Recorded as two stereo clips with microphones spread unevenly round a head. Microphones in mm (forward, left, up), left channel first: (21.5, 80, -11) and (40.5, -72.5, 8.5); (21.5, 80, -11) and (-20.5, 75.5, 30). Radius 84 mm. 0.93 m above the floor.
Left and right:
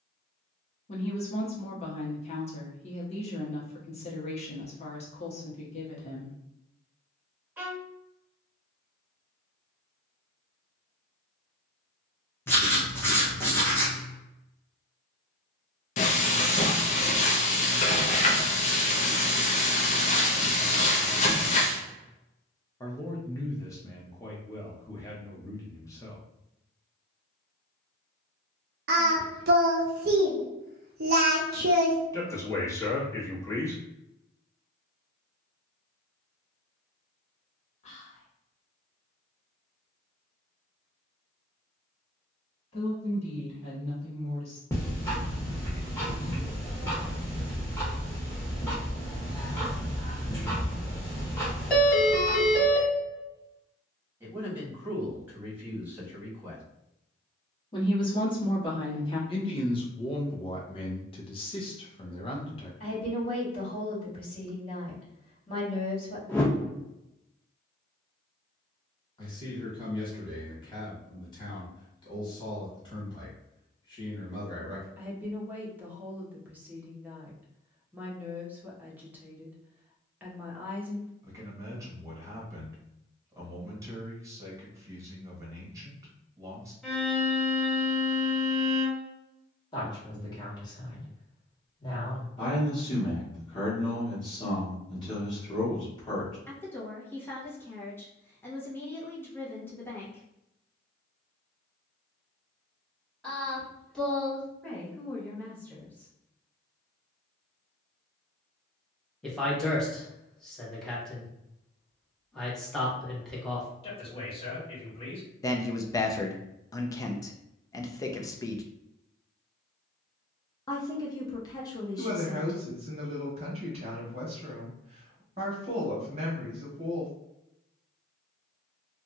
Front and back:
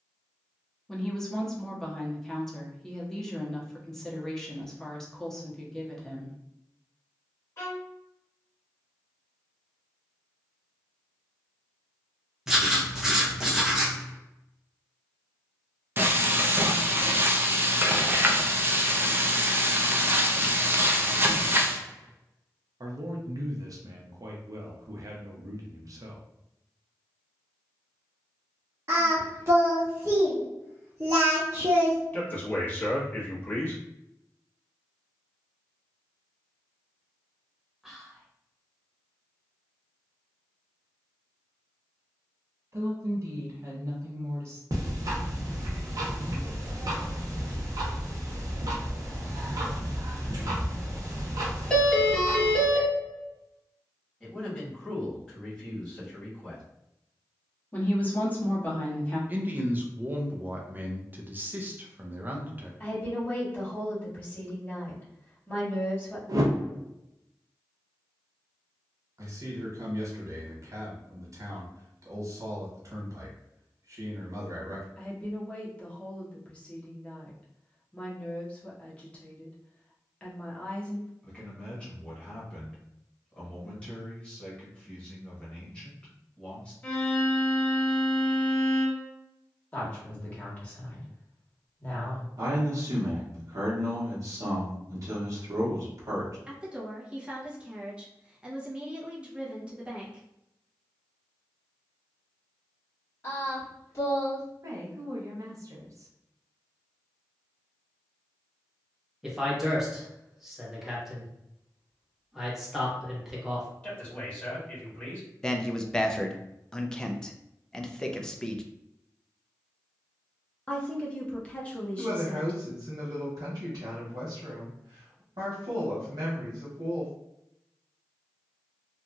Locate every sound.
0.9 s a woman speaking: 55° left, 1.0 m
7.6 s a violin: 100° right, 0.6 m
12.5 s writing: 40° left, 1.0 m
16.0 s frying: 105° left, 0.6 m
22.8 s a man speaking: 145° left, 0.8 m
28.9 s singing: 90° right, 0.6 m
32.1 s a man speaking: 30° left, 1.2 m
37.8 s whispering: 65° left, 1.5 m
42.7 s a woman speaking: 150° left, 1.4 m
44.7 s ticking: 165° left, 0.9 m
51.7 s a doorbell: 20° left, 1.6 m
54.2 s a man speaking: straight ahead, 1.7 m
57.7 s a woman speaking: 40° left, 1.3 m
59.3 s a man speaking: 85° left, 0.6 m
62.8 s a woman speaking: 55° left, 1.6 m
66.3 s a whoosh: 170° left, 0.6 m
69.2 s a man speaking: 155° left, 1.3 m
75.0 s a woman speaking: straight ahead, 1.0 m
81.2 s a man speaking: 10° right, 1.3 m
86.8 s a violin: 10° left, 1.2 m
89.7 s a woman speaking: 35° left, 1.6 m
92.4 s a man speaking: 145° left, 1.0 m
96.5 s a woman speaking: 45° left, 0.9 m
103.2 s singing: 10° left, 1.4 m
104.6 s a woman speaking: 140° left, 0.9 m
109.2 s a man speaking: 20° left, 1.2 m
113.8 s a man speaking: 50° left, 1.8 m
115.4 s a man speaking: 35° left, 0.5 m
120.7 s a woman speaking: 35° left, 0.6 m
122.0 s a woman speaking: 135° right, 1.1 m